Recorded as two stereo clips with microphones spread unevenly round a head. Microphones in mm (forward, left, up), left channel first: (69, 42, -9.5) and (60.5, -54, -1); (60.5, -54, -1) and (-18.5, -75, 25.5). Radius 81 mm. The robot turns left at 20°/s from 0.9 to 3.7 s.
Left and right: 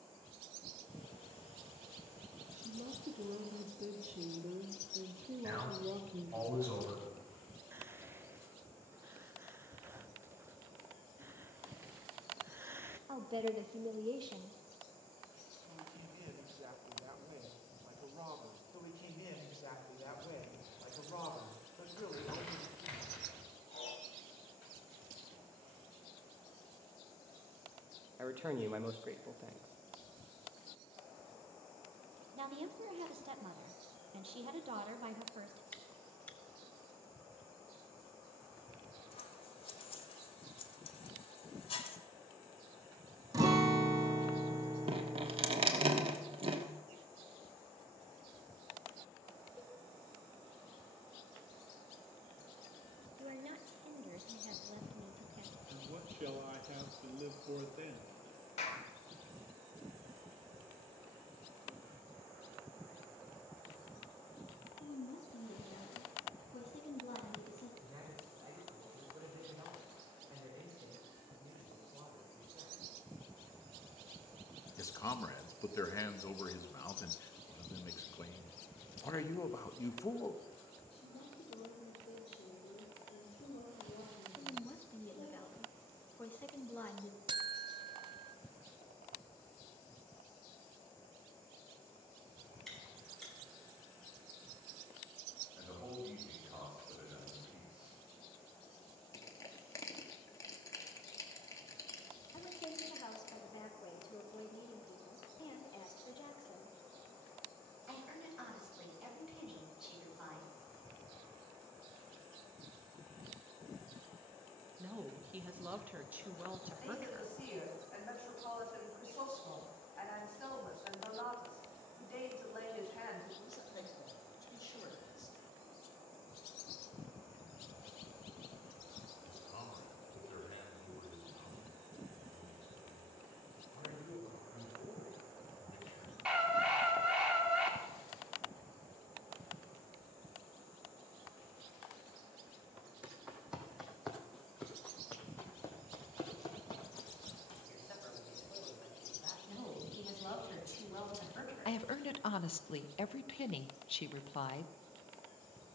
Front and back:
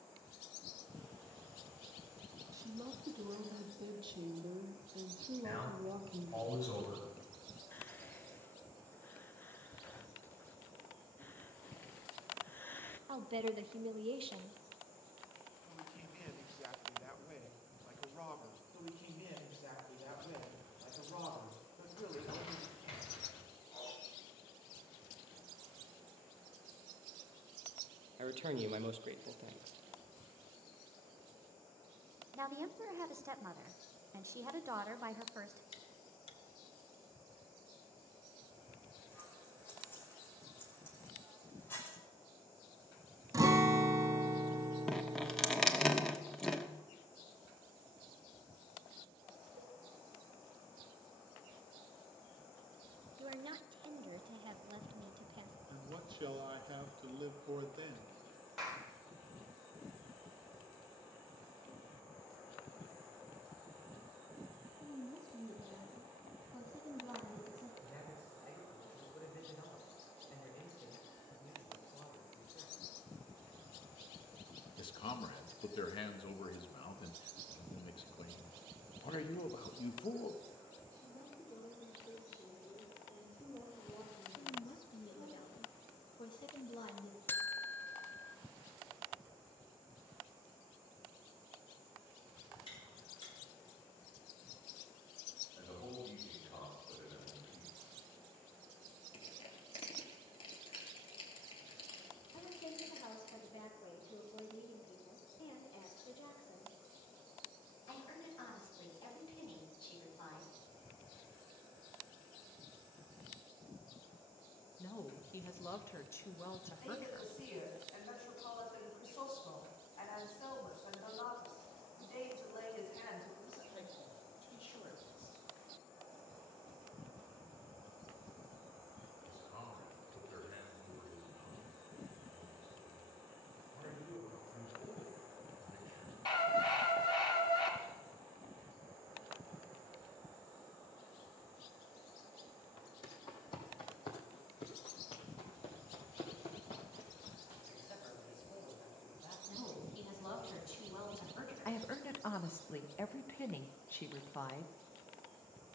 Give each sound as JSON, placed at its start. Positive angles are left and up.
{"t": 2.5, "sound": "a woman speaking", "azimuth_deg": -115, "distance_m": 1.2}
{"t": 5.4, "sound": "a man speaking", "azimuth_deg": -25, "distance_m": 7.0}
{"t": 7.7, "sound": "whispering", "azimuth_deg": -30, "distance_m": 0.7}
{"t": 13.1, "sound": "a woman speaking", "azimuth_deg": -155, "distance_m": 0.8}
{"t": 15.7, "sound": "a man speaking", "azimuth_deg": -55, "distance_m": 1.6}
{"t": 18.7, "sound": "a man speaking", "azimuth_deg": 40, "distance_m": 3.5}
{"t": 22.0, "sound": "crumpling", "azimuth_deg": 5, "distance_m": 5.0}
{"t": 23.7, "sound": "a piano", "azimuth_deg": 85, "distance_m": 2.0}
{"t": 28.2, "sound": "a man speaking", "azimuth_deg": -175, "distance_m": 0.6}
{"t": 32.3, "sound": "a woman speaking", "azimuth_deg": -100, "distance_m": 0.8}
{"t": 35.7, "sound": "chewing", "azimuth_deg": 10, "distance_m": 1.0}
{"t": 39.1, "sound": "scissors", "azimuth_deg": 75, "distance_m": 1.0}
{"t": 43.3, "sound": "a guitar", "azimuth_deg": -150, "distance_m": 0.6}
{"t": 44.9, "sound": "dripping", "azimuth_deg": -75, "distance_m": 1.1}
{"t": 49.6, "sound": "a cowbell", "azimuth_deg": 175, "distance_m": 0.7}
{"t": 53.2, "sound": "a woman speaking", "azimuth_deg": -130, "distance_m": 0.6}
{"t": 55.7, "sound": "a man speaking", "azimuth_deg": -135, "distance_m": 1.0}
{"t": 58.6, "sound": "a clap", "azimuth_deg": 100, "distance_m": 1.5}
{"t": 64.8, "sound": "a woman speaking", "azimuth_deg": 100, "distance_m": 1.9}
{"t": 67.8, "sound": "a man speaking", "azimuth_deg": -35, "distance_m": 3.5}
{"t": 74.8, "sound": "a man speaking", "azimuth_deg": 30, "distance_m": 0.9}
{"t": 80.9, "sound": "a woman speaking", "azimuth_deg": 65, "distance_m": 3.0}
{"t": 84.4, "sound": "a woman speaking", "azimuth_deg": 15, "distance_m": 1.9}
{"t": 87.3, "sound": "a buzzer", "azimuth_deg": -60, "distance_m": 0.5}
{"t": 92.7, "sound": "chewing", "azimuth_deg": 0, "distance_m": 5.5}
{"t": 95.6, "sound": "a man speaking", "azimuth_deg": -20, "distance_m": 4.5}
{"t": 99.1, "sound": "crushing", "azimuth_deg": 30, "distance_m": 1.7}
{"t": 102.3, "sound": "a woman speaking", "azimuth_deg": 45, "distance_m": 2.5}
{"t": 107.9, "sound": "a woman speaking", "azimuth_deg": -15, "distance_m": 7.0}
{"t": 114.8, "sound": "a woman speaking", "azimuth_deg": -20, "distance_m": 1.1}
{"t": 116.8, "sound": "a woman speaking", "azimuth_deg": 10, "distance_m": 8.0}
{"t": 123.4, "sound": "a man speaking", "azimuth_deg": 35, "distance_m": 3.5}
{"t": 129.2, "sound": "a man speaking", "azimuth_deg": 60, "distance_m": 4.0}
{"t": 136.2, "sound": "a scream", "azimuth_deg": -15, "distance_m": 2.0}
{"t": 142.8, "sound": "footsteps", "azimuth_deg": -25, "distance_m": 2.5}
{"t": 147.7, "sound": "a man speaking", "azimuth_deg": 15, "distance_m": 5.5}
{"t": 149.5, "sound": "a woman speaking", "azimuth_deg": 25, "distance_m": 5.0}
{"t": 151.7, "sound": "a woman speaking", "azimuth_deg": 75, "distance_m": 0.6}